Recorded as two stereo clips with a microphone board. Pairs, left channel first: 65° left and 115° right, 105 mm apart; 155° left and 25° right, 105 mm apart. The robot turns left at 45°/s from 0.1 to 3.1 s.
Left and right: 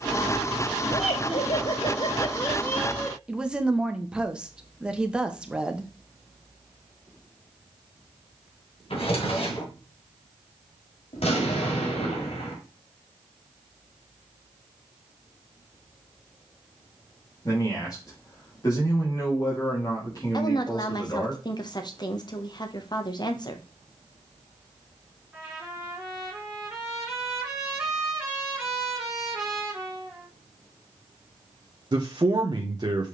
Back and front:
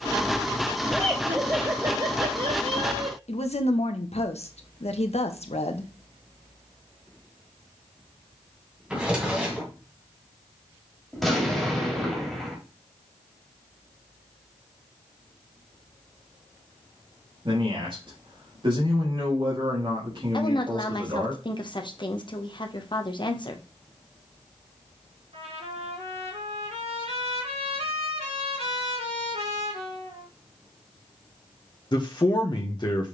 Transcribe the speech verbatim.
It was in the Morning Post that he thus read, Then he asked, "Does anyone know whether or not the King of Naples is a dart?" I will not allow myself to think of such things till we have your father's answer. The forming, therefore,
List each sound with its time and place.
0.9 s laughter: 80° left, 4 m; by 3.2 s 20° right, 4 m
3.3 s a woman speaking: 165° left, 1.2 m
8.9 s a drawer: 55° left, 2.5 m
11.1 s an explosion: 70° left, 2.5 m
17.4 s a man speaking: 15° left, 3 m
20.3 s a woman speaking: 115° left, 1.2 m
25.3 s a trumpet: 25° right, 3 m
31.9 s a man speaking: 160° right, 1.2 m